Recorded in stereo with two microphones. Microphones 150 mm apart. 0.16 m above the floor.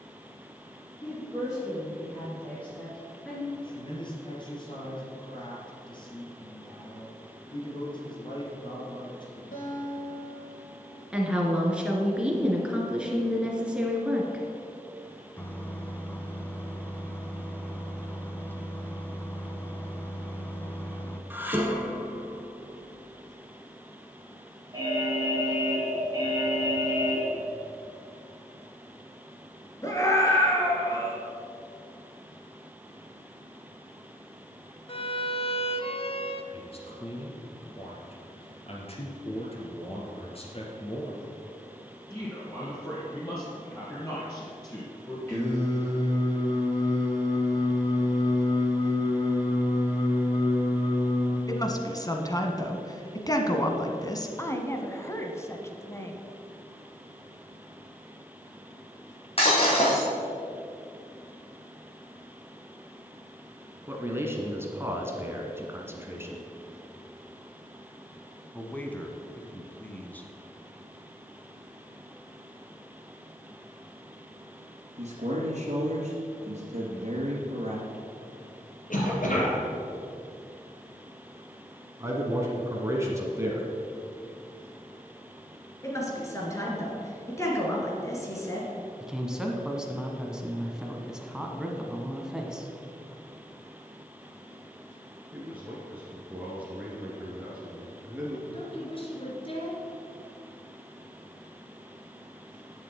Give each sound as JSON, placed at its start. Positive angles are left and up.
{"t": 1.0, "sound": "a woman speaking", "side_deg": 25, "distance_m": 4.5}
{"t": 3.5, "sound": "a man speaking", "side_deg": 35, "distance_m": 3.0}
{"t": 9.5, "sound": "a guitar", "side_deg": 70, "distance_m": 2.5}
{"t": 11.1, "sound": "a woman speaking", "side_deg": -10, "distance_m": 2.0}
{"t": 15.4, "sound": "a microwave", "side_deg": 15, "distance_m": 0.8}
{"t": 21.3, "sound": "dishes clattering", "side_deg": -15, "distance_m": 1.3}
{"t": 24.7, "sound": "an alarm", "side_deg": -25, "distance_m": 2.0}
{"t": 29.8, "sound": "a scream", "side_deg": 20, "distance_m": 3.0}
{"t": 34.9, "sound": "a violin", "side_deg": 40, "distance_m": 0.6}
{"t": 36.5, "sound": "a man speaking", "side_deg": 45, "distance_m": 2.5}
{"t": 42.1, "sound": "a man speaking", "side_deg": 20, "distance_m": 3.0}
{"t": 45.3, "sound": "singing", "side_deg": 15, "distance_m": 4.5}
{"t": 51.5, "sound": "a woman speaking", "side_deg": 25, "distance_m": 1.1}
{"t": 54.4, "sound": "a woman speaking", "side_deg": 20, "distance_m": 1.1}
{"t": 59.4, "sound": "breaking glass", "side_deg": 40, "distance_m": 4.5}
{"t": 63.9, "sound": "a man speaking", "side_deg": -15, "distance_m": 1.6}
{"t": 68.5, "sound": "a man speaking", "side_deg": 10, "distance_m": 1.2}
{"t": 75.0, "sound": "a man speaking", "side_deg": -50, "distance_m": 3.5}
{"t": 78.9, "sound": "a cough", "side_deg": 70, "distance_m": 4.0}
{"t": 82.0, "sound": "a man speaking", "side_deg": -20, "distance_m": 1.5}
{"t": 85.8, "sound": "a woman speaking", "side_deg": 20, "distance_m": 3.0}
{"t": 89.0, "sound": "a man speaking", "side_deg": -5, "distance_m": 1.3}
{"t": 95.3, "sound": "a man speaking", "side_deg": -10, "distance_m": 1.9}
{"t": 98.5, "sound": "a woman speaking", "side_deg": 40, "distance_m": 2.5}